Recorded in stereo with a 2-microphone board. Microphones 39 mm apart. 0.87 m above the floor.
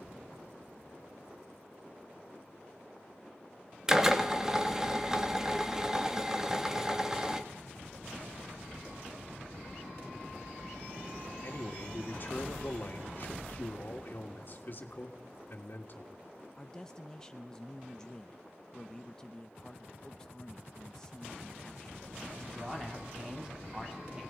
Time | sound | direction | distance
3.9 | a drill | 15° right (ahead or behind) | 1.7 m
11.4 | a man speaking | 45° left (ahead or behind) | 2.5 m
16.6 | a man speaking | 15° left (ahead or behind) | 0.8 m
22.4 | a man speaking | 15° right (ahead or behind) | 6 m